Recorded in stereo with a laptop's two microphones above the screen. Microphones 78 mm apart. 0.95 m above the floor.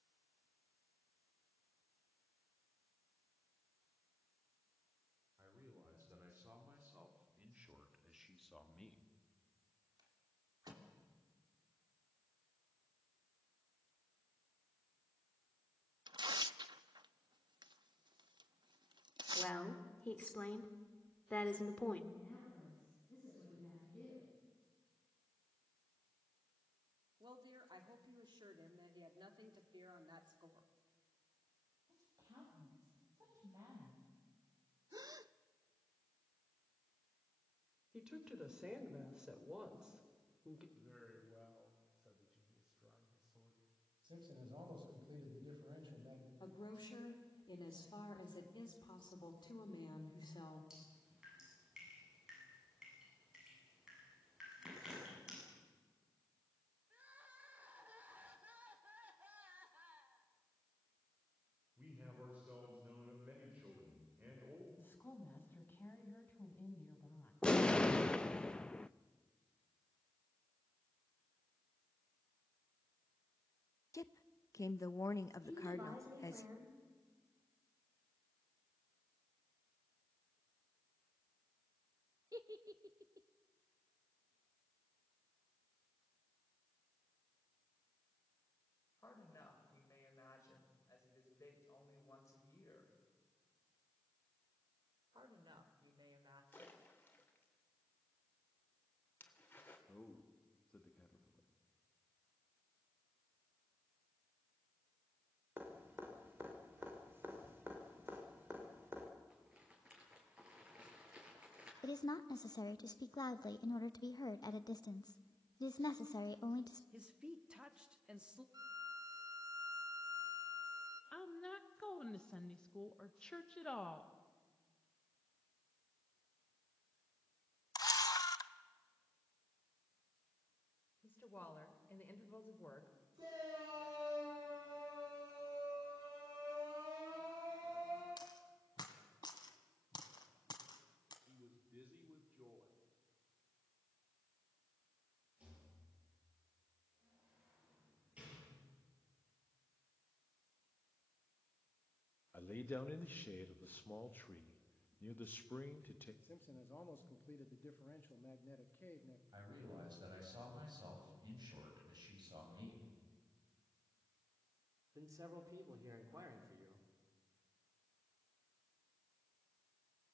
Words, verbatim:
I realized that I saw myself, in short, as she saw me. Well, he explained, that isn't the point. This is what you have to do. Well, dear, I hope you assured him that he had nothing to fear on that score. Countenance, such man. He took to the sand mass at once. Very well, said the genius, drawing his sword. Simpson has almost completed the differential method. A grocer, in as far as it is possible to a man who sells. We have ourselves known of many children and old. The schoolmaster carried her to an inn nearby. Tip, came the warning of the cardinal as hard enough, we may imagine, as it is baked only once a year. Hard enough, we may imagine. Oh, said the caterpillar. It is not necessary to speak loudly in order to be heard at a distance. It is necessary only to... His feet touched and sl... I'm not going to Sunday school or church at all. Mister Waller, in the intervals of work... He was dizzy with joy. I lay down in the shade of a small tree near the spring to take... Simpson has almost completed the differential magnetic cave next... I realized that I saw myself, in short, as she saw me. Been several people here inquiring for you.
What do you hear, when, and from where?
5.4 s a man speaking: 35° right (ahead or behind), 3 m; by 9.0 s 15° left (ahead or behind), 1.2 m
10.0 s a rattle: 60° right (ahead or behind), 3 m
16.1 s tearing paper: 75° right (ahead or behind), 0.6 m
19.4 s a woman speaking: 20° left (ahead or behind), 2.5 m
22.1 s a woman speaking: 25° left (ahead or behind), 8 m
27.2 s a woman speaking: 75° right (ahead or behind), 2 m
31.9 s a woman speaking: 55° right (ahead or behind), 6 m
34.9 s a gasp: 55° right (ahead or behind), 0.5 m
37.9 s a woman speaking: 10° right (ahead or behind), 4.5 m
40.8 s a man speaking: centre (ahead or behind), 4.5 m
44.0 s a man speaking: 85° right, 5.5 m
46.4 s a woman speaking: 70° left (ahead or behind), 3 m
50.7 s dripping: 10° right (ahead or behind), 8 m
56.9 s crying: 20° right (ahead or behind), 2.5 m
61.8 s a man speaking: 20° right (ahead or behind), 3.5 m
64.8 s a woman speaking: 25° left (ahead or behind), 4.5 m
67.4 s an explosion: 10° left (ahead or behind), 0.6 m
73.9 s a woman speaking: 40° left (ahead or behind), 0.7 m
75.4 s a woman speaking: 40° right (ahead or behind), 4 m
82.3 s a giggle: 50° right (ahead or behind), 0.7 m
89.0 s a woman speaking: 40° left (ahead or behind), 4.5 m
95.2 s a woman speaking: 75° right (ahead or behind), 3 m
96.5 s a splash: 25° left (ahead or behind), 3 m
99.9 s a man speaking: 15° left (ahead or behind), 1.4 m
105.6 s dripping: 25° right (ahead or behind), 2.5 m
109.3 s a rattle: 15° right (ahead or behind), 5.5 m
111.8 s a woman speaking: 55° left (ahead or behind), 1.0 m
116.9 s a woman speaking: 15° right (ahead or behind), 1.4 m
118.5 s a violin: 50° right (ahead or behind), 1.0 m
121.1 s a woman speaking: 10° left (ahead or behind), 0.8 m
127.8 s a camera shutter: 55° left (ahead or behind), 0.5 m
131.0 s a woman speaking: 25° left (ahead or behind), 3.5 m
133.2 s a shout: 60° right (ahead or behind), 9.5 m
138.2 s a dropped coin: 65° left (ahead or behind), 2 m
141.3 s a man speaking: 20° right (ahead or behind), 2.5 m
145.4 s a rattle: 15° right (ahead or behind), 8 m
152.3 s a man speaking: 25° left (ahead or behind), 1.1 m
156.2 s a man speaking: 25° left (ahead or behind), 1.2 m
159.3 s a man speaking: 65° right (ahead or behind), 6 m
164.9 s a man speaking: 45° right (ahead or behind), 2 m